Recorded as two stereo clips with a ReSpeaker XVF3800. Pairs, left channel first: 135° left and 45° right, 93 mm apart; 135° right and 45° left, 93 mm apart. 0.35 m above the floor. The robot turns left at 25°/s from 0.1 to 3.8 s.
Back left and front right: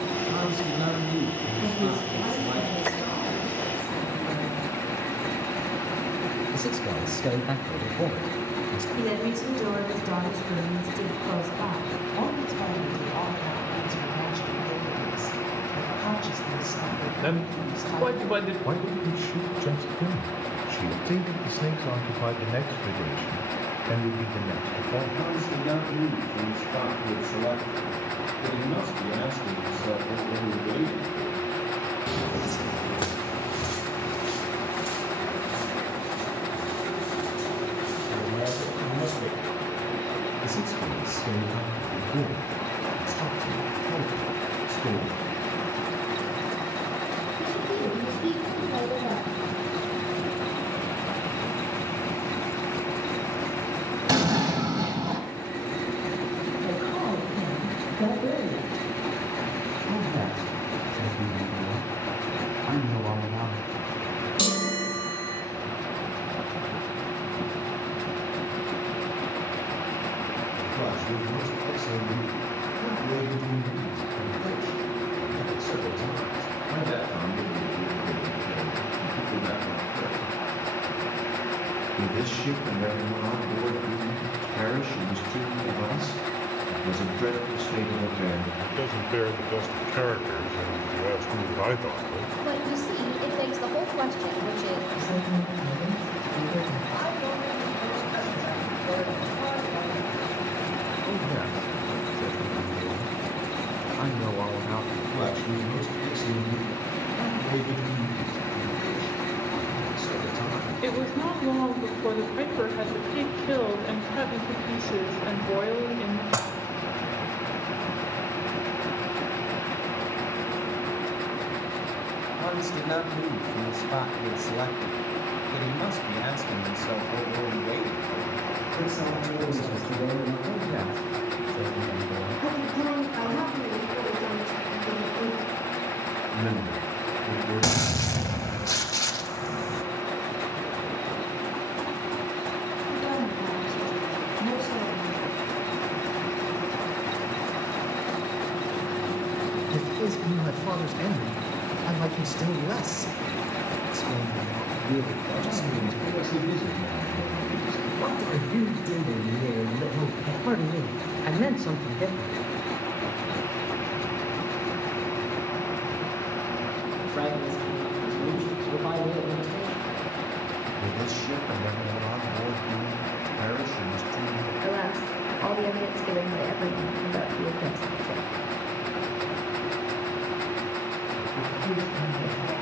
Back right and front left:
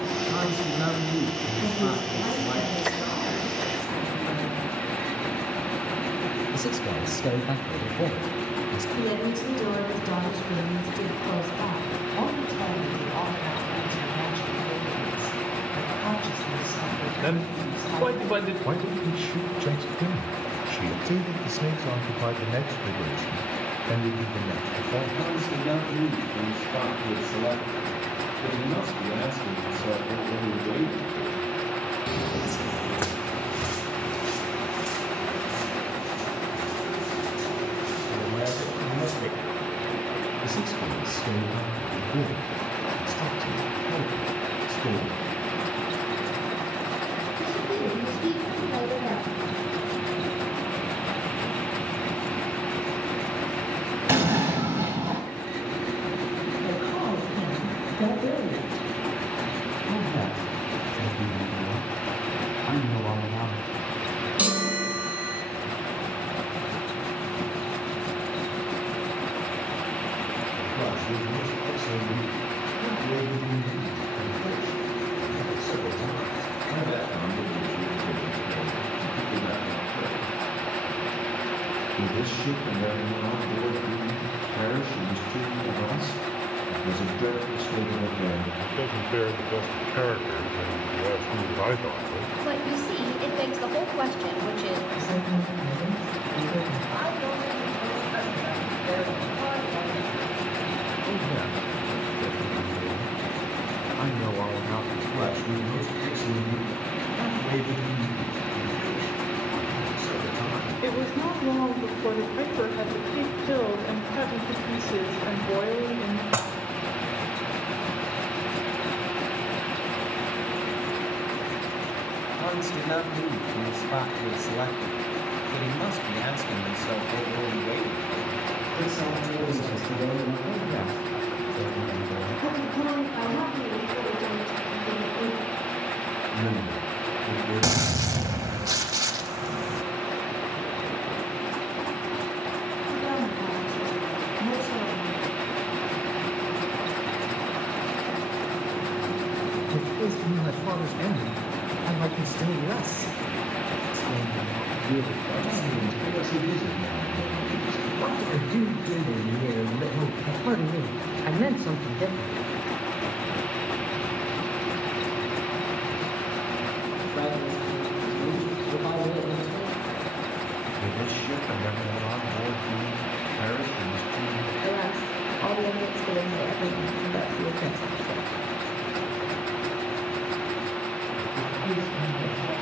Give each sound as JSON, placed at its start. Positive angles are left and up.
{"t": 0.3, "sound": "a man speaking", "azimuth_deg": -20, "distance_m": 3.5}
{"t": 1.6, "sound": "a woman speaking", "azimuth_deg": -160, "distance_m": 5.0}
{"t": 6.5, "sound": "a man speaking", "azimuth_deg": -150, "distance_m": 1.4}
{"t": 9.0, "sound": "a woman speaking", "azimuth_deg": -105, "distance_m": 2.5}
{"t": 12.1, "sound": "a woman speaking", "azimuth_deg": 155, "distance_m": 3.0}
{"t": 17.2, "sound": "a man speaking", "azimuth_deg": -5, "distance_m": 1.2}
{"t": 18.6, "sound": "a man speaking", "azimuth_deg": 120, "distance_m": 1.5}
{"t": 21.1, "sound": "a man speaking", "azimuth_deg": 75, "distance_m": 1.3}
{"t": 25.1, "sound": "a man speaking", "azimuth_deg": 130, "distance_m": 8.5}
{"t": 32.1, "sound": "footsteps", "azimuth_deg": -125, "distance_m": 0.6}
{"t": 38.1, "sound": "a man speaking", "azimuth_deg": 155, "distance_m": 3.0}
{"t": 40.4, "sound": "a man speaking", "azimuth_deg": -165, "distance_m": 2.5}
{"t": 47.4, "sound": "a woman speaking", "azimuth_deg": 125, "distance_m": 6.0}
{"t": 54.1, "sound": "an explosion", "azimuth_deg": -10, "distance_m": 2.0}
{"t": 56.6, "sound": "a woman speaking", "azimuth_deg": 180, "distance_m": 4.5}
{"t": 59.9, "sound": "a man speaking", "azimuth_deg": -85, "distance_m": 2.0}
{"t": 64.4, "sound": "a chime", "azimuth_deg": 120, "distance_m": 2.0}
{"t": 70.6, "sound": "a man speaking", "azimuth_deg": 180, "distance_m": 7.0}
{"t": 76.7, "sound": "a man speaking", "azimuth_deg": -150, "distance_m": 3.5}
{"t": 82.0, "sound": "a man speaking", "azimuth_deg": -145, "distance_m": 3.5}
{"t": 88.6, "sound": "a man speaking", "azimuth_deg": -145, "distance_m": 0.9}
{"t": 92.5, "sound": "a woman speaking", "azimuth_deg": -30, "distance_m": 1.6}
{"t": 94.9, "sound": "a woman speaking", "azimuth_deg": 150, "distance_m": 10.0}
{"t": 96.9, "sound": "a man speaking", "azimuth_deg": 110, "distance_m": 2.5}
{"t": 101.0, "sound": "a man speaking", "azimuth_deg": -150, "distance_m": 1.0}
{"t": 104.9, "sound": "a man speaking", "azimuth_deg": 110, "distance_m": 3.0}
{"t": 110.8, "sound": "a woman speaking", "azimuth_deg": -155, "distance_m": 1.2}
{"t": 116.3, "sound": "dishes clattering", "azimuth_deg": -5, "distance_m": 1.2}
{"t": 122.4, "sound": "a man speaking", "azimuth_deg": 175, "distance_m": 1.6}
{"t": 128.8, "sound": "a man speaking", "azimuth_deg": 135, "distance_m": 8.0}
{"t": 130.4, "sound": "a man speaking", "azimuth_deg": -90, "distance_m": 1.8}
{"t": 132.4, "sound": "a woman speaking", "azimuth_deg": -170, "distance_m": 5.5}
{"t": 136.3, "sound": "a man speaking", "azimuth_deg": 25, "distance_m": 1.9}
{"t": 137.6, "sound": "a gunshot", "azimuth_deg": 90, "distance_m": 0.9}
{"t": 142.9, "sound": "a woman speaking", "azimuth_deg": 160, "distance_m": 3.0}
{"t": 149.7, "sound": "a man speaking", "azimuth_deg": 30, "distance_m": 1.3}
{"t": 155.3, "sound": "a man speaking", "azimuth_deg": 150, "distance_m": 4.5}
{"t": 157.9, "sound": "a man speaking", "azimuth_deg": 170, "distance_m": 1.5}
{"t": 160.4, "sound": "a man speaking", "azimuth_deg": 75, "distance_m": 0.8}
{"t": 167.0, "sound": "a man speaking", "azimuth_deg": -125, "distance_m": 4.0}
{"t": 170.8, "sound": "a man speaking", "azimuth_deg": -75, "distance_m": 1.5}
{"t": 174.6, "sound": "a woman speaking", "azimuth_deg": -125, "distance_m": 1.0}
{"t": 181.3, "sound": "a man speaking", "azimuth_deg": 150, "distance_m": 6.5}